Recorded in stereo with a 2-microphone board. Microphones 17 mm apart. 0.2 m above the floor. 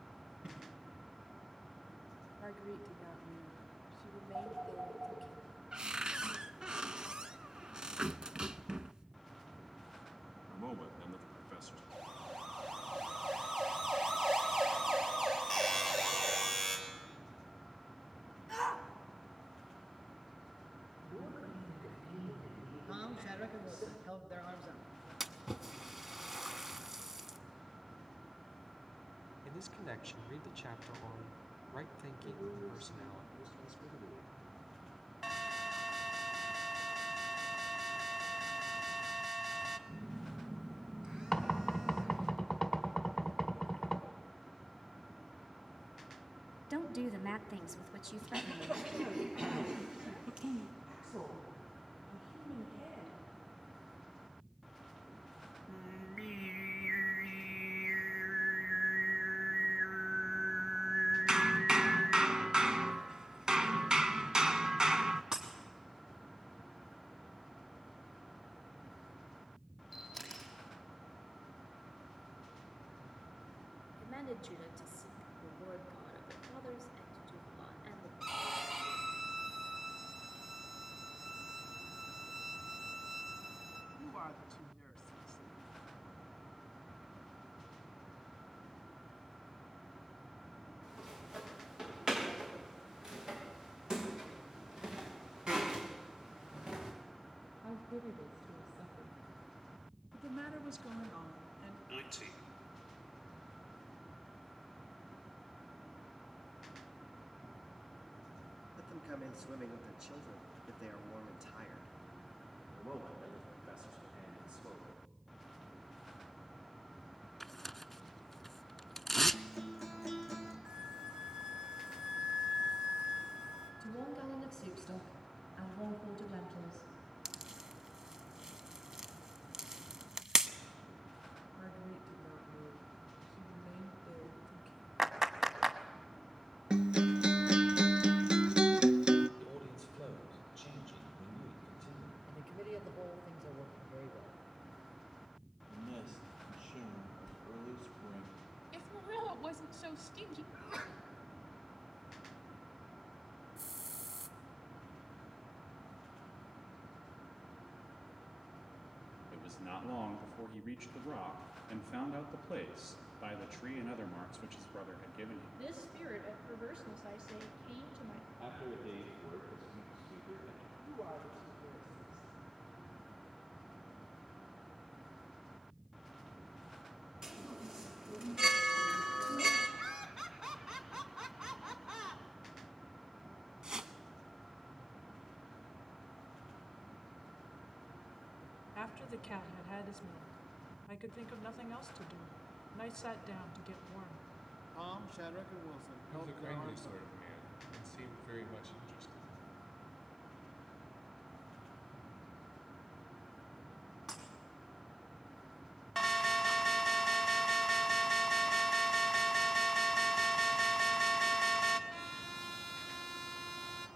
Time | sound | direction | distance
0.4 | a thud | 85° right | 9 m
2.4 | a woman speaking | centre (ahead or behind) | 1.0 m
4.3 | a phone ringing | 65° right (ahead or behind) | 4.5 m
5.7 | a cupboard door | 55° right (ahead or behind) | 0.6 m
10.5 | a man speaking | 20° right (ahead or behind) | 1.9 m
11.9 | a siren | 60° right (ahead or behind) | 5.5 m
15.5 | a buzzer | 10° left (ahead or behind) | 4.5 m
18.5 | a shout | 5° right (ahead or behind) | 1.6 m
21.0 | a man speaking | 80° right | 9.5 m
22.9 | a man speaking | 50° right (ahead or behind) | 2.5 m
25.2 | a splash | 20° right (ahead or behind) | 0.9 m
29.4 | a man speaking | 20° left (ahead or behind) | 1.0 m
32.2 | a man speaking | 65° right (ahead or behind) | 3.5 m
35.2 | an alarm | 5° right (ahead or behind) | 1.1 m
39.9 | a phone buzzing | 55° right (ahead or behind) | 1.4 m
41.3 | knocking | 25° left (ahead or behind) | 1.3 m
46.7 | a woman speaking | 25° right (ahead or behind) | 1.3 m
48.2 | throat clearing | 75° right (ahead or behind) | 4 m
50.9 | a woman speaking | 40° right (ahead or behind) | 6.5 m
55.7 | singing | 5° right (ahead or behind) | 1.1 m
61.3 | hammering | 50° right (ahead or behind) | 0.9 m
65.3 | breaking glass | 45° right (ahead or behind) | 3.5 m
69.9 | a camera shutter | 5° right (ahead or behind) | 5.5 m
73.9 | a woman speaking | 10° left (ahead or behind) | 2.5 m
78.2 | a violin | 20° right (ahead or behind) | 5 m
83.9 | a woman speaking | 40° left (ahead or behind) | 1.2 m
90.8 | footsteps | 35° right (ahead or behind) | 7 m
97.6 | a woman speaking | 30° right (ahead or behind) | 3 m
100.1 | a woman speaking | 40° right (ahead or behind) | 2 m
101.9 | a man speaking | centre (ahead or behind) | 3 m
108.8 | a man speaking | 45° right (ahead or behind) | 2.5 m
112.8 | a man speaking | 80° right | 9.5 m
117.4 | tearing paper | 15° left (ahead or behind) | 0.6 m
119.3 | a guitar | centre (ahead or behind) | 2.5 m
120.7 | a flute | 60° right (ahead or behind) | 2 m
123.8 | a woman speaking | 30° left (ahead or behind) | 2 m
127.2 | a pop | 35° right (ahead or behind) | 1.0 m
131.6 | a woman speaking | 25° right (ahead or behind) | 2.5 m
135.0 | a clap | 20° right (ahead or behind) | 1.2 m
136.7 | a guitar | 65° right (ahead or behind) | 0.6 m
139.4 | a man speaking | 5° left (ahead or behind) | 6 m
142.3 | a man speaking | 25° right (ahead or behind) | 4 m
145.7 | a man speaking | 50° right (ahead or behind) | 5 m
147.3 | a sliding door | 5° left (ahead or behind) | 1.9 m
148.7 | a woman speaking | 15° right (ahead or behind) | 1.1 m
150.5 | a sneeze | 45° right (ahead or behind) | 2.5 m
153.6 | a hiss | 10° right (ahead or behind) | 0.8 m
159.3 | a man speaking | 20° right (ahead or behind) | 3 m
165.6 | a woman speaking | 70° right (ahead or behind) | 4 m
168.4 | a man speaking | 75° right (ahead or behind) | 5 m
170.8 | a woman speaking | 70° right (ahead or behind) | 4 m
177.2 | a chime | 45° right (ahead or behind) | 3.5 m
179.8 | laughter | 45° right (ahead or behind) | 2.5 m
183.6 | a whoosh | 50° right (ahead or behind) | 0.9 m
188.8 | a woman speaking | 25° left (ahead or behind) | 1.0 m
194.7 | a man speaking | 10° right (ahead or behind) | 1.0 m
196.1 | a man speaking | 20° left (ahead or behind) | 3 m
204.1 | breaking glass | 10° right (ahead or behind) | 3 m
205.9 | an alarm | 5° left (ahead or behind) | 1.4 m
211.9 | a trumpet | centre (ahead or behind) | 2.5 m